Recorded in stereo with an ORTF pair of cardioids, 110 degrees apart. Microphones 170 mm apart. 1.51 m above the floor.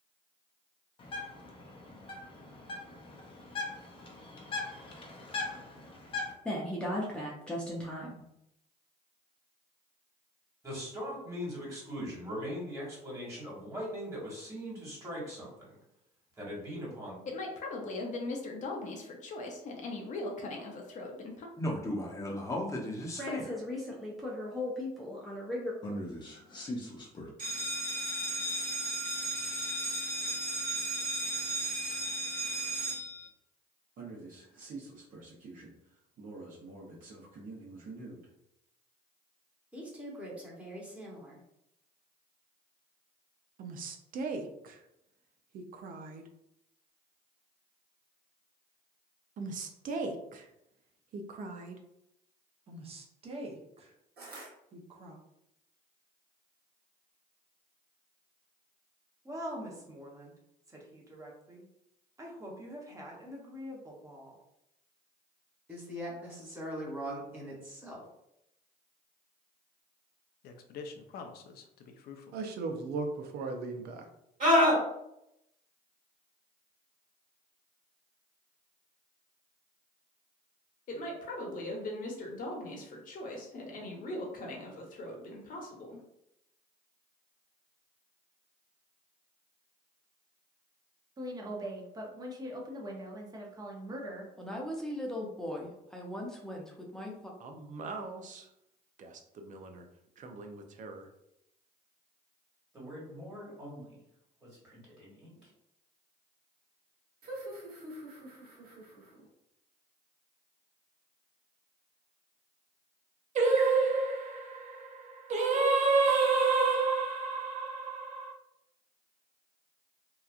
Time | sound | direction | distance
1.0 | a bird | 30° left | 0.6 m
6.5 | a woman speaking | 5° left | 0.6 m
10.6 | a man speaking | 20° right | 1.6 m
17.2 | a woman speaking | 45° left | 0.6 m
21.6 | a man speaking | 15° left | 0.8 m
23.2 | a woman speaking | straight ahead | 0.6 m
25.8 | a man speaking | 25° left | 0.5 m
27.4 | a bell | 55° right | 1.2 m
34.0 | a man speaking | 55° right | 0.8 m
39.7 | a woman speaking | 10° right | 1.0 m
43.6 | a woman speaking | 55° right | 0.5 m
49.4 | a woman speaking | 50° right | 0.5 m
52.7 | a woman speaking | 35° right | 0.7 m
54.2 | crushing | 70° right | 1.1 m
59.2 | a woman speaking | 20° right | 0.9 m
65.7 | a man speaking | 10° right | 1.5 m
70.4 | a man speaking | 65° left | 0.5 m
72.3 | a man speaking | 70° right | 0.6 m
74.4 | a scream | 50° right | 1.3 m
80.9 | a woman speaking | 50° left | 1.0 m
91.2 | a woman speaking | 20° right | 0.7 m
94.4 | a woman speaking | 5° left | 0.7 m
97.4 | a man speaking | 50° right | 0.5 m
102.7 | a man speaking | 20° right | 1.5 m
107.2 | laughter | 60° right | 1.2 m
113.3 | singing | 45° right | 0.5 m